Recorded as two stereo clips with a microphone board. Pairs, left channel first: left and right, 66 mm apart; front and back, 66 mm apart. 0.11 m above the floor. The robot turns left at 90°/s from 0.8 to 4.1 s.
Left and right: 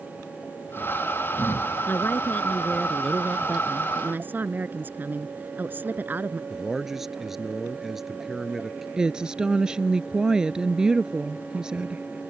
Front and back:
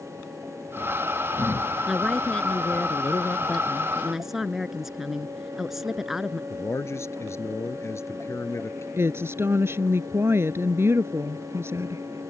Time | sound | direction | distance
1.9 | a woman speaking | 100° left | ?
6.5 | a man speaking | 5° right | ?
9.0 | a woman speaking | 165° right | ?